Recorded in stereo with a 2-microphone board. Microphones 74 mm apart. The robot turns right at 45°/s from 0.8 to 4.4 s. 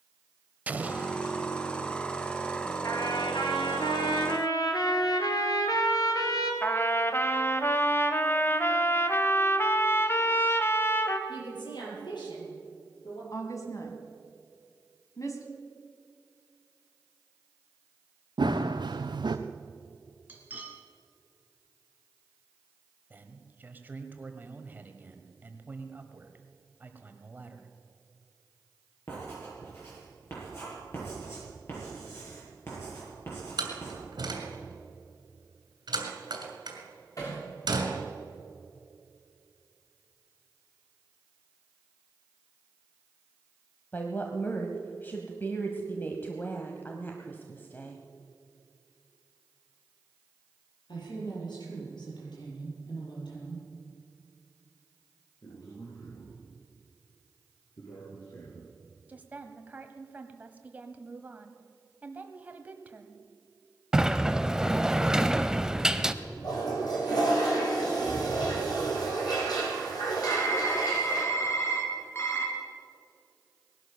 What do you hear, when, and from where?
0.7 s an explosion: 45° right, 0.5 m; by 1.5 s 10° right, 0.5 m
2.8 s a trumpet: 50° left, 2.0 m; by 6.5 s 120° left, 2.0 m
6.6 s a trumpet: 30° left (ahead or behind), 1.0 m
11.3 s a woman speaking: 80° left, 6.5 m
13.3 s a woman speaking: 45° left (ahead or behind), 2.5 m
18.4 s running footsteps: 80° right, 1.2 m
20.3 s cutlery clinking: 25° right (ahead or behind), 2.5 m
23.1 s a man speaking: 25° right (ahead or behind), 1.5 m
29.1 s writing: 35° left (ahead or behind), 7 m
33.6 s a door slam: 70° right (ahead or behind), 2.5 m
37.2 s hammering: 45° left (ahead or behind), 7 m
43.9 s a woman speaking: 25° left (ahead or behind), 1.3 m
50.9 s a woman speaking: 75° left (ahead or behind), 6.5 m
55.4 s a man speaking: 60° left (ahead or behind), 5 m
59.1 s a woman speaking: 20° right (ahead or behind), 1.3 m
63.9 s a sliding door: 10° right (ahead or behind), 0.5 m
66.4 s a toilet flushing: 65° left (ahead or behind), 6 m
70.2 s typing on a keyboard: 35° left (ahead or behind), 3 m